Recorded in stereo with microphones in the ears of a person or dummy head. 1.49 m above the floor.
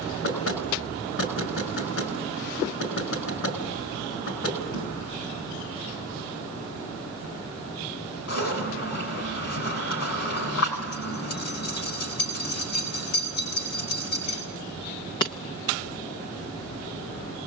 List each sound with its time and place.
0.2 s knocking: 85° left, 6.5 m
4.7 s a thud: 80° left, 6.5 m
8.3 s a zipper: 75° left (ahead or behind), 8 m
15.2 s breaking glass: 20° left (ahead or behind), 0.7 m